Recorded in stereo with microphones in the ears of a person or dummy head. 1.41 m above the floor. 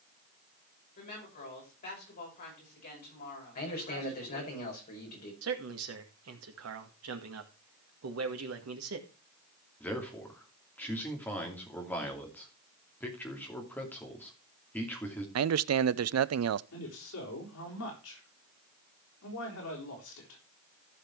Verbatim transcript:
Remember, girls, basketball practice again tomorrow. I understand that there's nothing else for you to do. Certainly, sir, answered Carl, jumping up. But where would you like me to sit? Therefore, choosing vines or violets, pictures or pretzels, each with his... I understand that there's nothing else. And if so, how much? And why had I lost it?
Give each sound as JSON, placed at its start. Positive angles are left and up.
{"t": 1.0, "sound": "a woman speaking", "side_deg": 45, "distance_m": 6.0}
{"t": 3.5, "sound": "a man speaking", "side_deg": 40, "distance_m": 5.0}
{"t": 5.4, "sound": "a man speaking", "side_deg": -80, "distance_m": 1.9}
{"t": 9.8, "sound": "a man speaking", "side_deg": 10, "distance_m": 2.5}
{"t": 15.3, "sound": "a man speaking", "side_deg": -85, "distance_m": 0.5}
{"t": 16.7, "sound": "a man speaking", "side_deg": 70, "distance_m": 4.5}